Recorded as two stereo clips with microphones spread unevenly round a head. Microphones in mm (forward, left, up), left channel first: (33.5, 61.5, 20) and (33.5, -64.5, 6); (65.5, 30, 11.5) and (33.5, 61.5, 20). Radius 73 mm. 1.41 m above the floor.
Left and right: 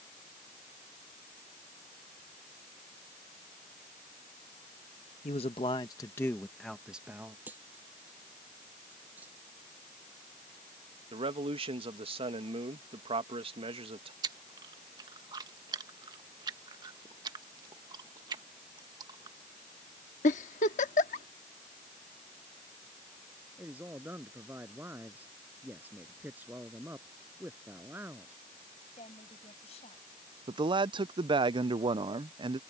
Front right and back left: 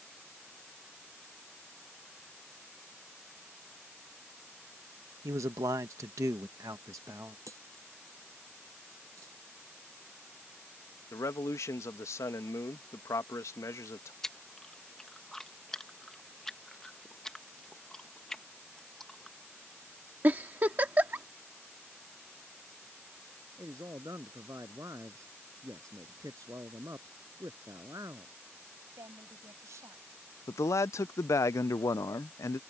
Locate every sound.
5.2 s a man speaking: 140° left; by 7.4 s 165° right
7.5 s tapping: 170° right
11.1 s a man speaking: 45° right
14.2 s chewing: 140° right
20.2 s a giggle: 100° left
23.6 s a man speaking: 170° right
29.0 s a woman speaking: 140° left
30.5 s a man speaking: 35° right